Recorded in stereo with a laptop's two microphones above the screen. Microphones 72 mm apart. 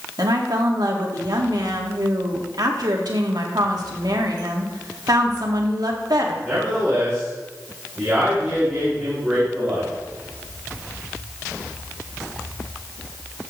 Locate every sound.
0.2 s a woman speaking: 75° right (ahead or behind), 1.8 m
6.4 s a man speaking: 15° right (ahead or behind), 3 m